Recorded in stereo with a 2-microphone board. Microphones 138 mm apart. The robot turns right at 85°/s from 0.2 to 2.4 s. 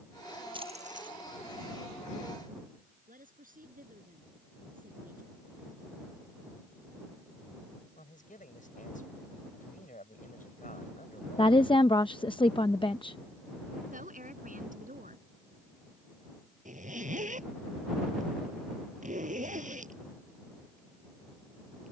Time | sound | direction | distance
0.5 | a splash | 35° right (ahead or behind) | ?
3.1 | a woman speaking | 85° right | ?
8.0 | a man speaking | 75° left (ahead or behind) | ?
11.4 | a woman speaking | 40° left (ahead or behind) | ?
13.9 | a woman speaking | 75° right (ahead or behind) | ?
16.6 | a zipper | 70° right (ahead or behind) | ?